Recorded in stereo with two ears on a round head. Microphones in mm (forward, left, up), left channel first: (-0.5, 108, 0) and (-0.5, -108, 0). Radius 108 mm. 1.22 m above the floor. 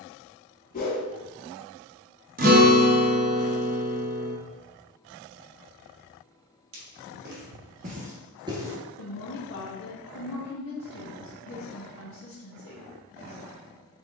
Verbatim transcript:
The more he thought of it, the more convinced he was of his own consistency.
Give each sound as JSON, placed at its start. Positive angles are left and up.
{"t": 0.7, "sound": "a whoosh", "side_deg": 35, "distance_m": 1.4}
{"t": 2.4, "sound": "a guitar", "side_deg": -35, "distance_m": 0.7}
{"t": 6.7, "sound": "footsteps", "side_deg": -55, "distance_m": 2.0}
{"t": 9.0, "sound": "a woman speaking", "side_deg": 50, "distance_m": 0.9}